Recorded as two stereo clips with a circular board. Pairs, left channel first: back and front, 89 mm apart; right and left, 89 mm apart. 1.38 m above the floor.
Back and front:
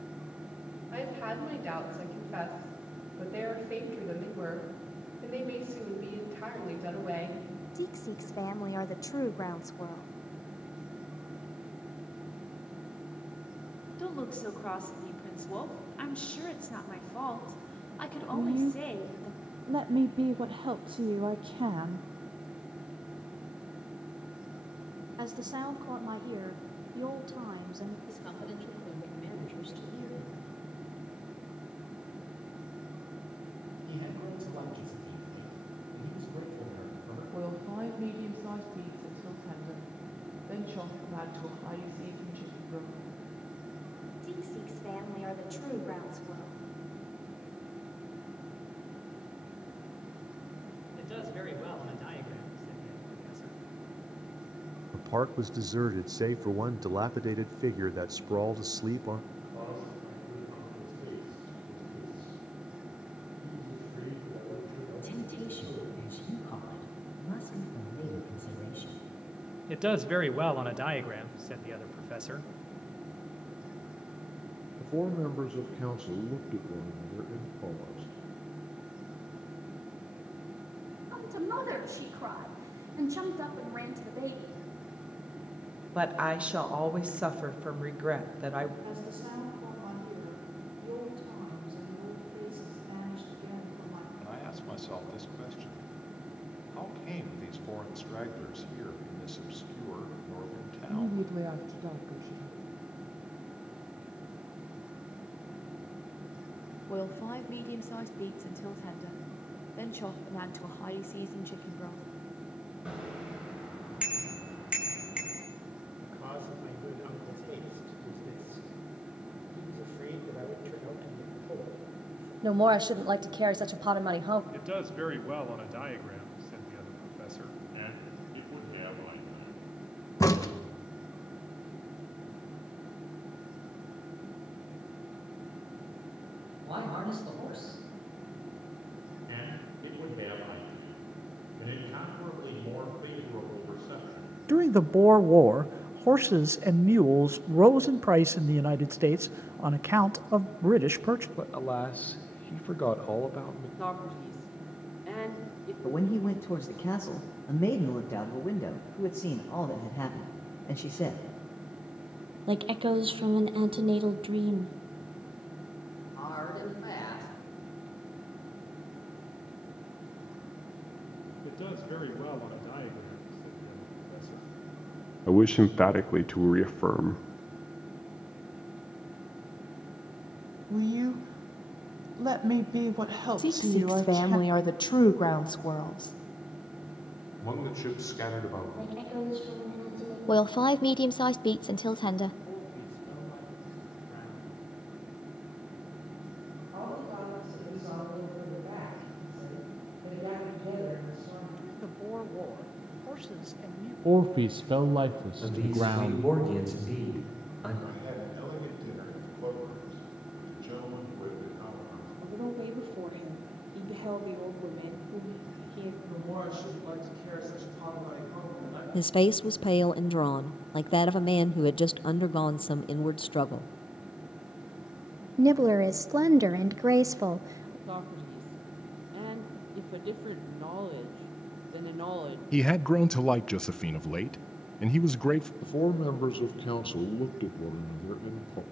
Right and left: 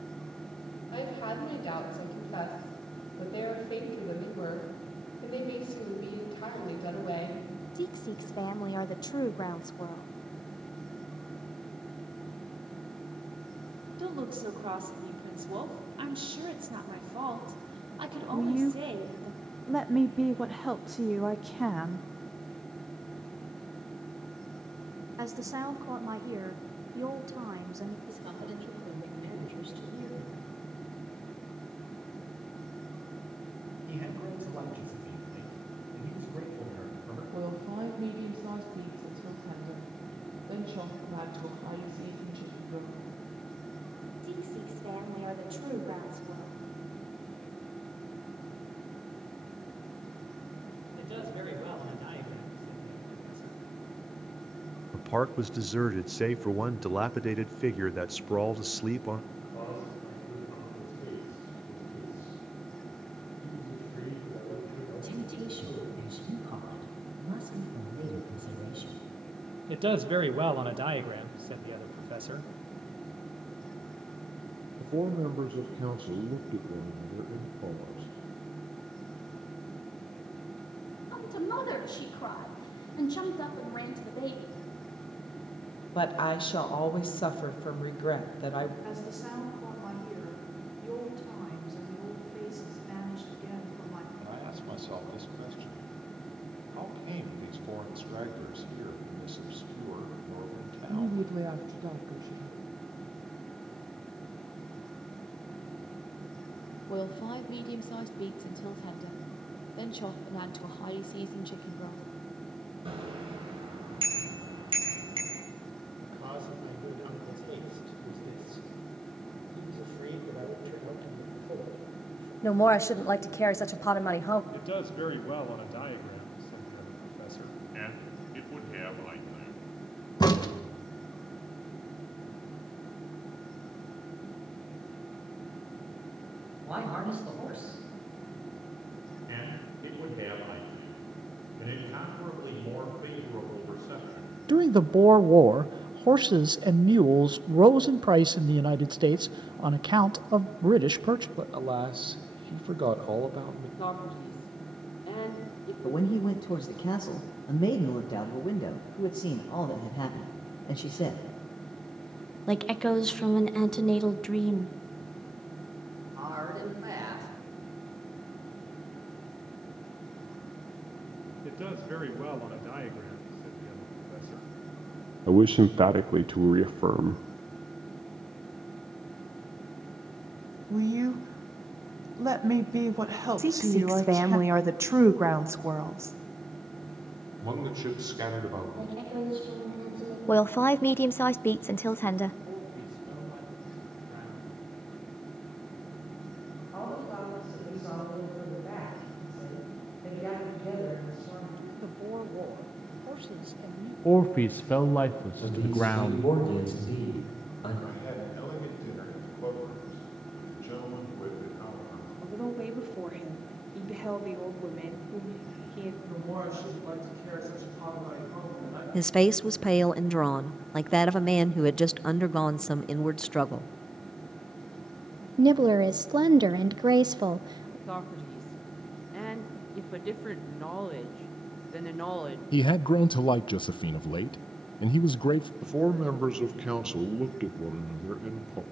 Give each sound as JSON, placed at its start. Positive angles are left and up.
{"t": 0.9, "sound": "a woman speaking", "azimuth_deg": -65, "distance_m": 8.0}
{"t": 7.8, "sound": "a woman speaking", "azimuth_deg": -130, "distance_m": 0.9}
{"t": 14.0, "sound": "a woman speaking", "azimuth_deg": 105, "distance_m": 3.0}
{"t": 18.3, "sound": "a woman speaking", "azimuth_deg": 0, "distance_m": 0.7}
{"t": 25.2, "sound": "a woman speaking", "azimuth_deg": 40, "distance_m": 1.6}
{"t": 28.1, "sound": "a woman speaking", "azimuth_deg": 95, "distance_m": 8.5}
{"t": 33.9, "sound": "a man speaking", "azimuth_deg": 20, "distance_m": 8.0}
{"t": 37.3, "sound": "a woman speaking", "azimuth_deg": 70, "distance_m": 2.5}
{"t": 44.2, "sound": "a woman speaking", "azimuth_deg": 90, "distance_m": 6.0}
{"t": 51.0, "sound": "a man speaking", "azimuth_deg": 85, "distance_m": 5.0}
{"t": 54.9, "sound": "a man speaking", "azimuth_deg": 0, "distance_m": 0.6}
{"t": 59.3, "sound": "a man speaking", "azimuth_deg": -30, "distance_m": 7.0}
{"t": 64.9, "sound": "a woman speaking", "azimuth_deg": 115, "distance_m": 7.0}
{"t": 69.7, "sound": "a man speaking", "azimuth_deg": 80, "distance_m": 1.5}
{"t": 74.8, "sound": "a man speaking", "azimuth_deg": 80, "distance_m": 1.4}
{"t": 81.1, "sound": "a woman speaking", "azimuth_deg": -55, "distance_m": 4.0}
{"t": 86.0, "sound": "a woman speaking", "azimuth_deg": -75, "distance_m": 2.0}
{"t": 88.8, "sound": "a woman speaking", "azimuth_deg": 0, "distance_m": 4.0}
{"t": 94.2, "sound": "a man speaking", "azimuth_deg": 95, "distance_m": 3.5}
{"t": 100.9, "sound": "a woman speaking", "azimuth_deg": 50, "distance_m": 1.3}
{"t": 106.9, "sound": "a woman speaking", "azimuth_deg": -115, "distance_m": 1.9}
{"t": 112.8, "sound": "a bicycle bell", "azimuth_deg": 80, "distance_m": 5.5}
{"t": 116.0, "sound": "a man speaking", "azimuth_deg": 70, "distance_m": 5.5}
{"t": 122.4, "sound": "a woman speaking", "azimuth_deg": -35, "distance_m": 1.1}
{"t": 124.5, "sound": "a man speaking", "azimuth_deg": -80, "distance_m": 2.5}
{"t": 127.7, "sound": "a man speaking", "azimuth_deg": 0, "distance_m": 4.0}
{"t": 130.2, "sound": "a crack", "azimuth_deg": -130, "distance_m": 1.7}
{"t": 136.6, "sound": "a man speaking", "azimuth_deg": 15, "distance_m": 8.5}
{"t": 139.3, "sound": "a man speaking", "azimuth_deg": 45, "distance_m": 5.0}
{"t": 144.5, "sound": "a man speaking", "azimuth_deg": 60, "distance_m": 0.7}
{"t": 151.4, "sound": "a man speaking", "azimuth_deg": 110, "distance_m": 1.2}
{"t": 153.8, "sound": "a man speaking", "azimuth_deg": -90, "distance_m": 4.0}
{"t": 155.8, "sound": "a man speaking", "azimuth_deg": -115, "distance_m": 1.7}
{"t": 162.5, "sound": "a woman speaking", "azimuth_deg": -5, "distance_m": 1.2}
{"t": 166.2, "sound": "a woman speaking", "azimuth_deg": 135, "distance_m": 5.5}
{"t": 171.4, "sound": "a man speaking", "azimuth_deg": 165, "distance_m": 1.8}
{"t": 175.3, "sound": "a man speaking", "azimuth_deg": 100, "distance_m": 0.6}
{"t": 180.7, "sound": "a woman speaking", "azimuth_deg": 40, "distance_m": 1.4}
{"t": 183.4, "sound": "a woman speaking", "azimuth_deg": 150, "distance_m": 1.3}
{"t": 187.4, "sound": "a man speaking", "azimuth_deg": 130, "distance_m": 3.5}
{"t": 188.8, "sound": "a woman speaking", "azimuth_deg": 70, "distance_m": 6.0}
{"t": 190.3, "sound": "a woman speaking", "azimuth_deg": -155, "distance_m": 0.7}
{"t": 192.4, "sound": "a man speaking", "azimuth_deg": 120, "distance_m": 4.0}
{"t": 196.7, "sound": "a woman speaking", "azimuth_deg": -10, "distance_m": 8.5}
{"t": 201.6, "sound": "a man speaking", "azimuth_deg": 85, "distance_m": 1.7}
{"t": 204.1, "sound": "a man speaking", "azimuth_deg": -20, "distance_m": 0.8}
{"t": 205.4, "sound": "a man speaking", "azimuth_deg": -85, "distance_m": 5.0}
{"t": 207.8, "sound": "a man speaking", "azimuth_deg": -30, "distance_m": 9.0}
{"t": 212.2, "sound": "a woman speaking", "azimuth_deg": 5, "distance_m": 3.0}
{"t": 216.1, "sound": "a woman speaking", "azimuth_deg": 35, "distance_m": 9.5}
{"t": 218.9, "sound": "a woman speaking", "azimuth_deg": -170, "distance_m": 0.6}
{"t": 225.4, "sound": "a woman speaking", "azimuth_deg": 50, "distance_m": 0.6}
{"t": 227.9, "sound": "a man speaking", "azimuth_deg": -5, "distance_m": 1.3}
{"t": 232.5, "sound": "a man speaking", "azimuth_deg": -95, "distance_m": 0.6}
{"t": 235.6, "sound": "a man speaking", "azimuth_deg": 170, "distance_m": 1.5}